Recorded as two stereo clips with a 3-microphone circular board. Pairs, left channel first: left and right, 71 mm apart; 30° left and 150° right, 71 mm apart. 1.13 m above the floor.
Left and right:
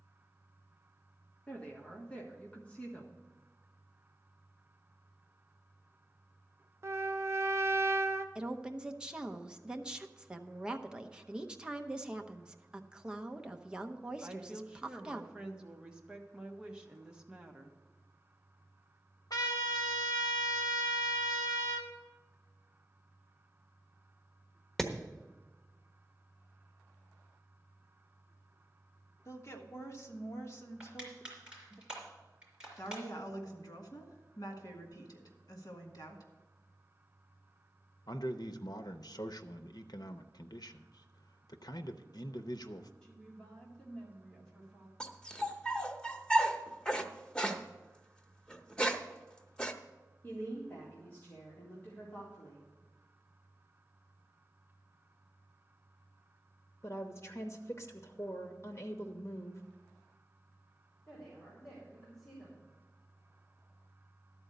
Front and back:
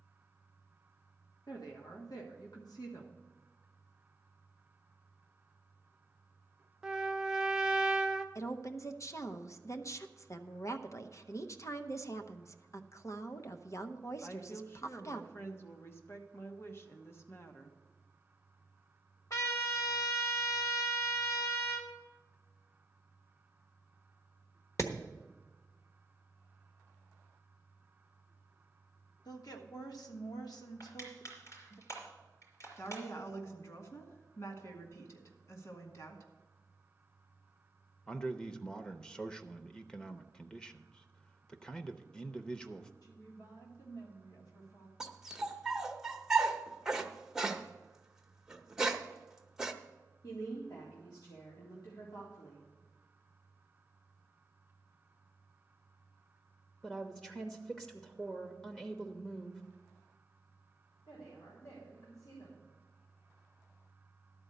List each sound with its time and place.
1.5 s a woman speaking: 25° left, 1.4 m
6.8 s a trumpet: 75° right, 0.6 m
8.3 s a woman speaking: 15° right, 0.7 m
14.2 s a woman speaking: 15° right, 1.1 m
19.3 s a trumpet: 70° left, 1.3 m
24.8 s hammering: 5° left, 1.1 m
29.2 s a woman speaking: 45° left, 1.3 m
30.8 s crushing: 10° right, 3.5 m
32.8 s a woman speaking: 65° left, 2.0 m
38.1 s a man speaking: 105° left, 0.6 m
43.0 s a woman speaking: 15° left, 2 m
45.0 s a dog barking: 145° left, 0.8 m
50.2 s a woman speaking: 35° left, 2 m
56.8 s a woman speaking: 100° left, 0.8 m
61.1 s a woman speaking: 15° left, 4 m